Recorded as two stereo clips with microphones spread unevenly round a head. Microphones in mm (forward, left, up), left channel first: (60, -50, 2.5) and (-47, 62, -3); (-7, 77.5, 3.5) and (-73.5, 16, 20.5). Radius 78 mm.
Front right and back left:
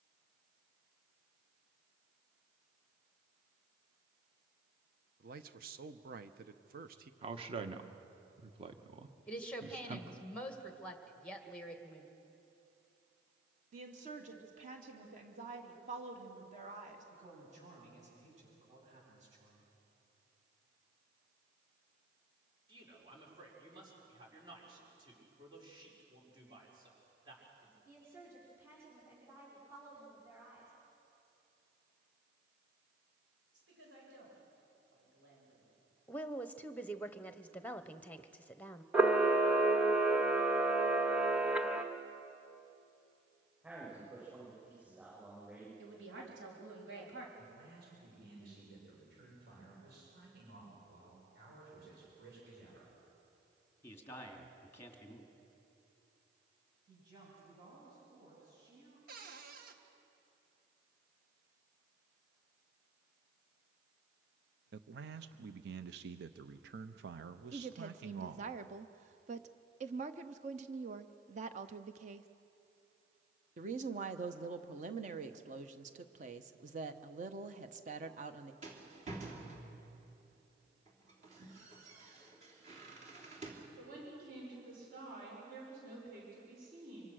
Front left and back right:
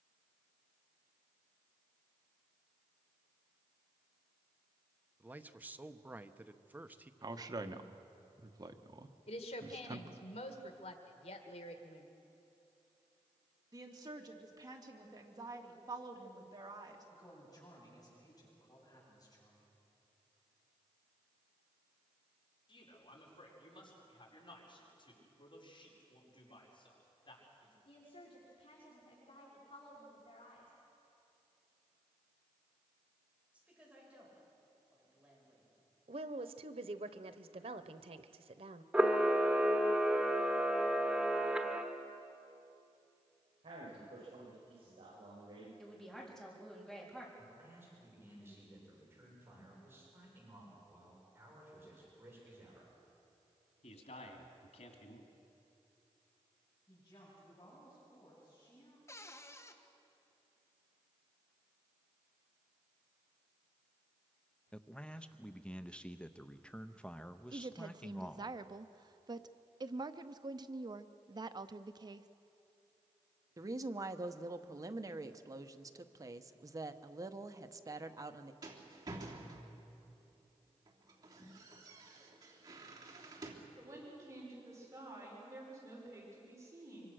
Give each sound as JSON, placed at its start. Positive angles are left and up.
{"t": 5.2, "sound": "a man speaking", "azimuth_deg": 160, "distance_m": 1.0}
{"t": 7.2, "sound": "a man speaking", "azimuth_deg": -170, "distance_m": 1.2}
{"t": 9.3, "sound": "a woman speaking", "azimuth_deg": 35, "distance_m": 1.8}
{"t": 13.7, "sound": "a woman speaking", "azimuth_deg": 180, "distance_m": 3.0}
{"t": 17.1, "sound": "a man speaking", "azimuth_deg": 90, "distance_m": 9.0}
{"t": 22.7, "sound": "a man speaking", "azimuth_deg": 70, "distance_m": 5.5}
{"t": 27.9, "sound": "a woman speaking", "azimuth_deg": 60, "distance_m": 6.0}
{"t": 33.5, "sound": "a woman speaking", "azimuth_deg": 145, "distance_m": 9.0}
{"t": 36.1, "sound": "a woman speaking", "azimuth_deg": -125, "distance_m": 0.9}
{"t": 38.9, "sound": "a camera shutter", "azimuth_deg": -150, "distance_m": 1.2}
{"t": 43.6, "sound": "a man speaking", "azimuth_deg": -145, "distance_m": 9.0}
{"t": 45.8, "sound": "a woman speaking", "azimuth_deg": 130, "distance_m": 4.0}
{"t": 47.4, "sound": "a man speaking", "azimuth_deg": 160, "distance_m": 7.0}
{"t": 53.8, "sound": "a man speaking", "azimuth_deg": 25, "distance_m": 2.5}
{"t": 56.9, "sound": "a woman speaking", "azimuth_deg": 95, "distance_m": 9.5}
{"t": 59.1, "sound": "a cupboard door", "azimuth_deg": 105, "distance_m": 1.7}
{"t": 64.7, "sound": "a man speaking", "azimuth_deg": 125, "distance_m": 0.7}
{"t": 67.5, "sound": "a woman speaking", "azimuth_deg": 180, "distance_m": 0.9}
{"t": 73.6, "sound": "a woman speaking", "azimuth_deg": 175, "distance_m": 1.2}
{"t": 78.6, "sound": "a rattle", "azimuth_deg": 180, "distance_m": 3.5}
{"t": 83.8, "sound": "a woman speaking", "azimuth_deg": 170, "distance_m": 6.5}